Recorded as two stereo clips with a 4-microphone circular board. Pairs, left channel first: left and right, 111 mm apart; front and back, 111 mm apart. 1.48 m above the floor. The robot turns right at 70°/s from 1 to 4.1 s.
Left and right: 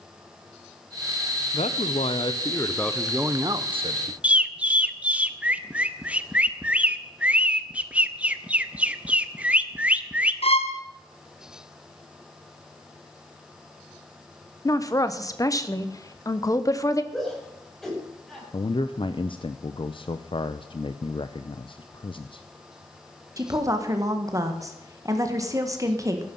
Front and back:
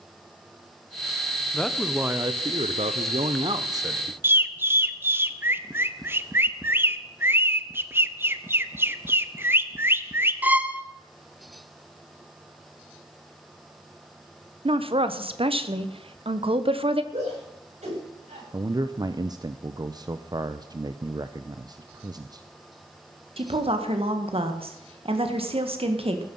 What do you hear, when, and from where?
1.5 s a man speaking: 80° left, 1.1 m; by 4.1 s 100° right, 1.1 m
4.2 s a bird: 145° right, 0.8 m
10.4 s a violin: 105° left, 1.0 m
14.7 s a woman speaking: 150° left, 1.2 m
17.1 s a shout: 175° left, 8.5 m
18.5 s a man speaking: 130° left, 0.6 m
23.4 s a woman speaking: 150° right, 1.8 m